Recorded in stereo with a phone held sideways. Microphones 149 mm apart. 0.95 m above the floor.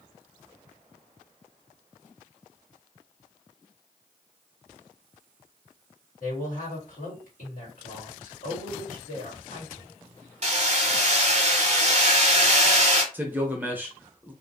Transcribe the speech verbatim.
They will have a cloak in their claws, over which they are fighting. Said Gilgamesh,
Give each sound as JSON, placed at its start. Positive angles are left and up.
{"t": 6.2, "sound": "a man speaking", "side_deg": 60, "distance_m": 1.7}
{"t": 10.4, "sound": "hammering", "side_deg": -45, "distance_m": 0.7}
{"t": 13.1, "sound": "a man speaking", "side_deg": -10, "distance_m": 0.7}